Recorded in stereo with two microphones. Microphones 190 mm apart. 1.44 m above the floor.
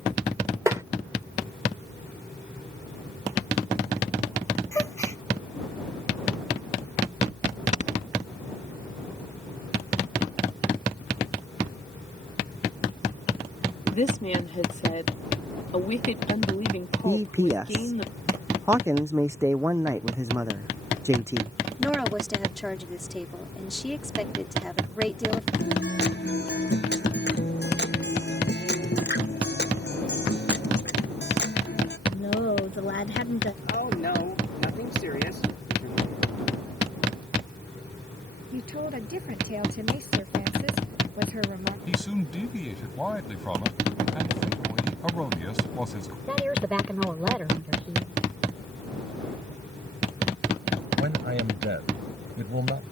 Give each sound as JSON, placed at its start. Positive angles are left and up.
{"t": 0.7, "sound": "tapping", "side_deg": -15}
{"t": 4.7, "sound": "a gasp", "side_deg": 15}
{"t": 7.7, "sound": "snoring", "side_deg": 40}
{"t": 13.9, "sound": "a woman speaking", "side_deg": 40}
{"t": 17.1, "sound": "a man speaking", "side_deg": -15}
{"t": 21.8, "sound": "a woman speaking", "side_deg": -5}
{"t": 25.6, "sound": "a guitar", "side_deg": 60}
{"t": 32.1, "sound": "a woman speaking", "side_deg": 70}
{"t": 33.6, "sound": "a man speaking", "side_deg": 60}
{"t": 38.5, "sound": "a woman speaking", "side_deg": -50}
{"t": 41.9, "sound": "a man speaking", "side_deg": 0}
{"t": 46.3, "sound": "a woman speaking", "side_deg": -5}
{"t": 51.0, "sound": "a man speaking", "side_deg": -65}